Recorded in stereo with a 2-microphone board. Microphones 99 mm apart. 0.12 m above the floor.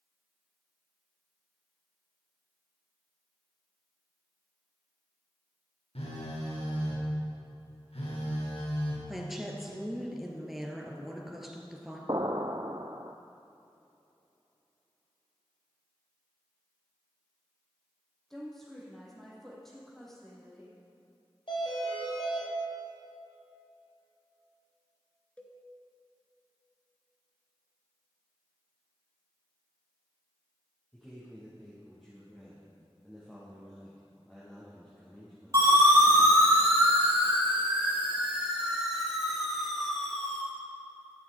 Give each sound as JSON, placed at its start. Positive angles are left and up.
{"t": 6.0, "sound": "a phone buzzing", "side_deg": 75, "distance_m": 4.5}
{"t": 9.1, "sound": "a woman speaking", "side_deg": 0, "distance_m": 2.5}
{"t": 12.1, "sound": "an explosion", "side_deg": -45, "distance_m": 0.6}
{"t": 18.3, "sound": "a woman speaking", "side_deg": 5, "distance_m": 5.0}
{"t": 21.5, "sound": "a doorbell", "side_deg": 60, "distance_m": 5.5}
{"t": 25.4, "sound": "a cowbell", "side_deg": 10, "distance_m": 1.9}
{"t": 30.9, "sound": "a man speaking", "side_deg": 0, "distance_m": 5.5}
{"t": 35.5, "sound": "a siren", "side_deg": -35, "distance_m": 4.0}